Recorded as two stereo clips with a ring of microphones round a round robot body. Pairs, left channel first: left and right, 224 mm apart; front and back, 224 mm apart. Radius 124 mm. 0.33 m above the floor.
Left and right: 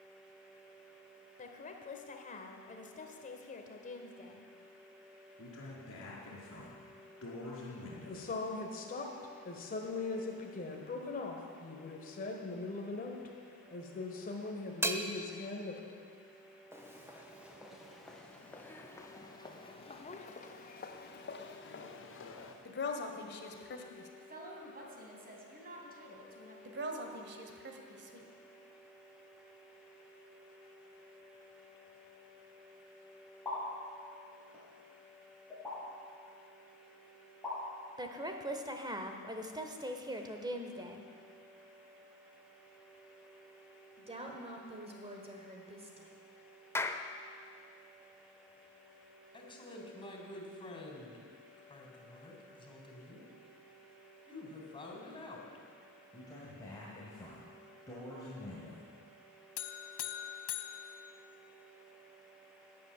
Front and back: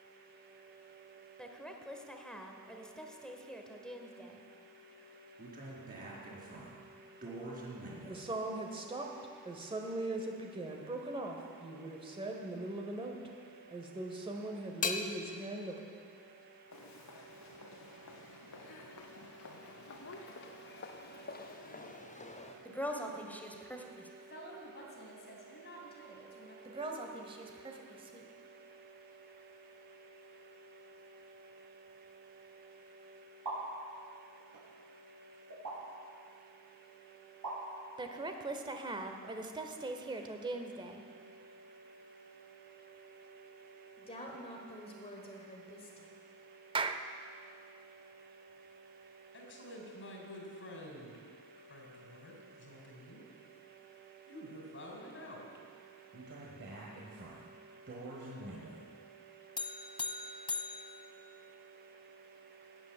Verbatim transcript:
The correct list I have are the stuff stays here till doomsday. We tried back and front, doors and windows. The song had stopped as suddenly as it began, broken off, you would have said, in the middle of a note, as though someone had laid his hand up. The girls all think she is perfectly sweet. The fellow who butts in and says, you're not entitled to remember. The girls all think she is perfectly sweet. The correct list I have are the stuff stays here till doomsday. Doubt not those words are heard this day. Excellent, my good friend, cried Mother, exultingly. You have found it out. We got back and front, doors and windows.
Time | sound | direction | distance
1.4 | a woman speaking | 85° left | 1.5 m
5.4 | a man speaking | 130° left | 5 m
8.1 | a woman speaking | 125° left | 1.4 m
14.8 | a bell | 20° right | 0.9 m
16.7 | footsteps | 10° right | 3 m
22.6 | a woman speaking | 80° left | 1.8 m
24.2 | a woman speaking | 45° right | 3 m
26.6 | a woman speaking | 115° right | 1.5 m
33.5 | a pop | 175° left | 5.5 m
38.0 | a woman speaking | 140° right | 1.1 m
44.0 | a woman speaking | 45° right | 1.5 m
46.8 | a clap | 155° left | 0.6 m
49.3 | a woman speaking | 25° left | 3 m
56.1 | a man speaking | 160° left | 2 m
59.6 | a buzzer | 70° left | 0.8 m